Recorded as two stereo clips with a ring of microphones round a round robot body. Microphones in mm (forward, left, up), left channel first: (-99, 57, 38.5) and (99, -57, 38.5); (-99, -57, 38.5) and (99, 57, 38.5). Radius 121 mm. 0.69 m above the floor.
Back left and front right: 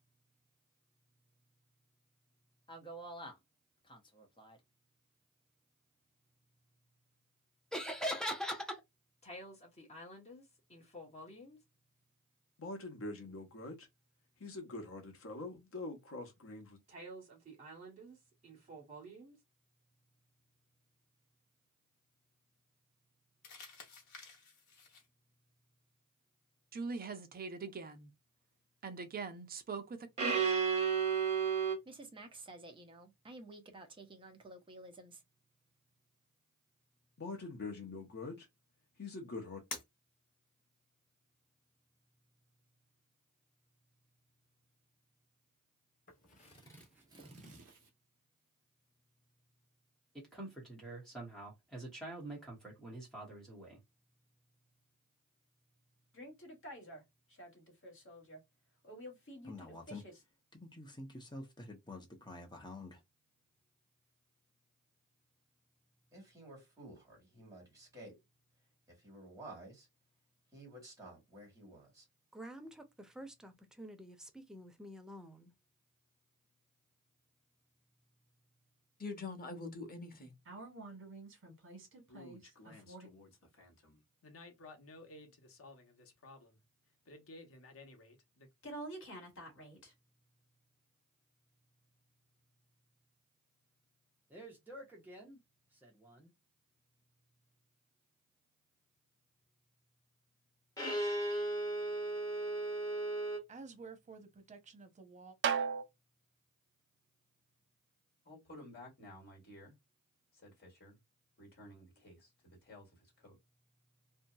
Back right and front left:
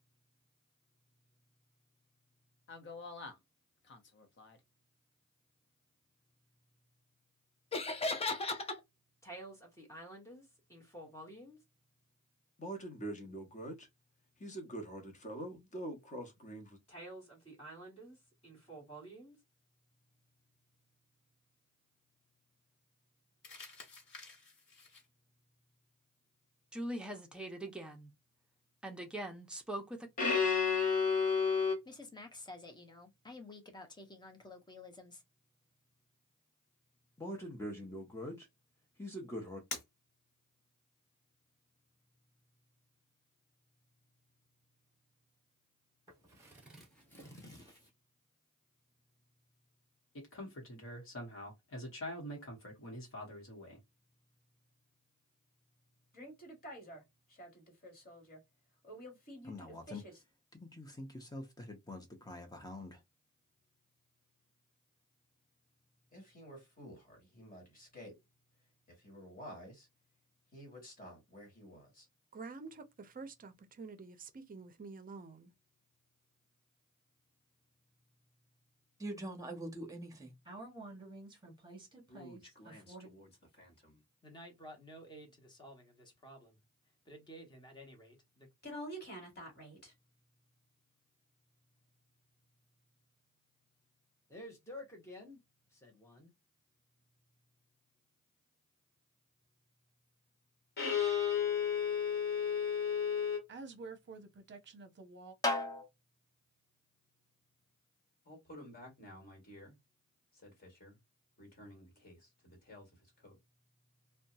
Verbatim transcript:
I'll go all out, Consul replied. Tales of the Islanders in four volumes? Martin bears you no grudge. He's a good-hearted fellow, though cross-grained with... Tales of the Islanders in four volumes? Julie hesitated again, and again spoke with a... Missus Max says it, you know. I am weak about taking on colloquialisms. Martin bears you no grudge. He's a good heart. It comforted her, somehow, as a child may comfort when his father is away. Drink to the Kaiser, shouted the first soldier, or we'll feed you oh, to no, the Watson. Fishes. Didn't you think yourself that it was the cry of a hound? If he were foolhardy, he might escape. If he were wise, he would stop where he was. Graham took the first opportunity of speaking with me alone. Dear John, I will do anything. Our wanderings from place to place... Rouge glanced afforded... towards the Phantom. The knight brought no aid to the solving of this problem, but it gave him, at any rate, the... Get all you can at that rate. There's Dirk again, said one. As we're for the protection of the wall... I'll put him back now, my dear, said Fisher, returning the case to the tails of his coat.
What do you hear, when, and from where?
2.7 s a man speaking: 145° right, 0.9 m
7.7 s laughter: 125° right, 0.6 m
9.2 s a woman speaking: 150° left, 0.9 m
12.6 s a man speaking: 155° left, 0.9 m
16.9 s a woman speaking: 90° right, 1.6 m
23.4 s crumpling: 165° left, 1.0 m
26.7 s a woman speaking: 55° right, 0.6 m
30.2 s a violin: 95° right, 0.8 m
31.9 s a woman speaking: 85° right, 0.7 m
37.2 s a man speaking: 135° left, 0.6 m
39.7 s breaking glass: 170° left, 1.6 m
46.1 s footsteps: 105° left, 1.1 m; by 47.9 s 80° right, 1.3 m
50.1 s a man speaking: 120° right, 1.1 m
56.1 s a woman speaking: 165° left, 1.5 m
59.4 s a man speaking: 175° left, 0.6 m
66.1 s a man speaking: 105° right, 1.9 m
72.3 s a woman speaking: 55° left, 0.5 m
79.0 s a woman speaking: 105° left, 0.8 m
80.5 s a woman speaking: 35° right, 1.5 m
82.1 s a man speaking: 170° left, 1.0 m
84.2 s a man speaking: 140° left, 0.9 m
88.6 s a woman speaking: 170° left, 1.6 m
94.3 s a man speaking: 95° right, 1.0 m
100.8 s a violin: 140° right, 1.5 m
103.5 s a woman speaking: 20° left, 0.7 m
105.4 s a snare drum: 75° right, 0.6 m
108.2 s a man speaking: 175° left, 1.6 m